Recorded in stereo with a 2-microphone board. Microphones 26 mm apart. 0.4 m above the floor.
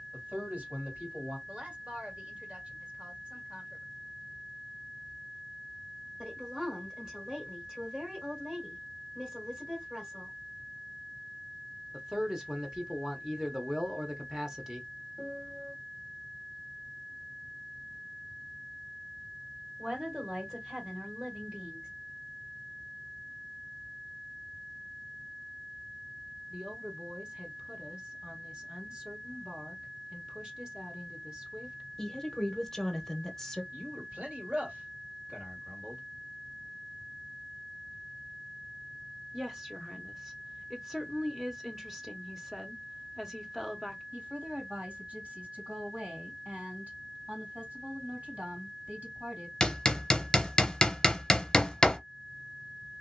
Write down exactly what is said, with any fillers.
The third is when the people want... The last bar of the introduction has caused some controversy. But it belonged, until lately, to a very old lady, Miss Elizabeth Russell. The third is when the people want either the will or the capacity. Whether the lights of heaven are living beings. The older boys had put us on this uncertain bark and pushed us out into the swift... He had agreed with Jonathan that Sir... You were plenty rough, Gunnar grumbled. Yes, Your Highness. It certainly is interesting, he said, as he fell back. He further advised the gypsies to go away, and on the festival of Notre Dame, they departed.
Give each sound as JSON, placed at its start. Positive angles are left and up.
{"t": 0.1, "sound": "a man speaking", "side_deg": -60, "distance_m": 1.8}
{"t": 1.5, "sound": "a woman speaking", "side_deg": -45, "distance_m": 1.1}
{"t": 6.2, "sound": "a woman speaking", "side_deg": -25, "distance_m": 1.5}
{"t": 11.9, "sound": "a man speaking", "side_deg": -20, "distance_m": 0.8}
{"t": 15.2, "sound": "a piano", "side_deg": 15, "distance_m": 1.1}
{"t": 19.8, "sound": "a woman speaking", "side_deg": -25, "distance_m": 1.7}
{"t": 26.5, "sound": "a woman speaking", "side_deg": -30, "distance_m": 1.1}
{"t": 32.0, "sound": "a woman speaking", "side_deg": 15, "distance_m": 0.8}
{"t": 33.7, "sound": "a man speaking", "side_deg": -45, "distance_m": 1.8}
{"t": 39.3, "sound": "a woman speaking", "side_deg": -10, "distance_m": 0.8}
{"t": 44.1, "sound": "a woman speaking", "side_deg": -60, "distance_m": 2.0}
{"t": 49.6, "sound": "hammering", "side_deg": 25, "distance_m": 0.5}